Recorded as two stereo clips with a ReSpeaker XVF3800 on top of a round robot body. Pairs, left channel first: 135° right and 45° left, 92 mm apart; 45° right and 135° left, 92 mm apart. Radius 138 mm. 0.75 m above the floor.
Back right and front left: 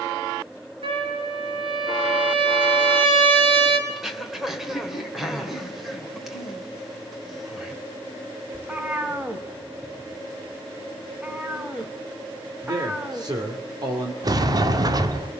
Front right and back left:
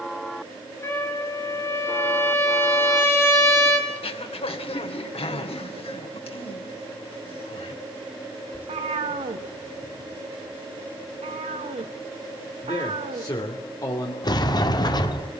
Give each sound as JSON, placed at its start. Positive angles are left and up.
{"t": 0.8, "sound": "a trumpet", "azimuth_deg": 15, "distance_m": 4.0}
{"t": 3.9, "sound": "throat clearing", "azimuth_deg": -45, "distance_m": 2.5}
{"t": 8.5, "sound": "a cat meowing", "azimuth_deg": 120, "distance_m": 1.3}
{"t": 12.6, "sound": "a man speaking", "azimuth_deg": 0, "distance_m": 3.0}
{"t": 14.2, "sound": "a sliding door", "azimuth_deg": -5, "distance_m": 1.6}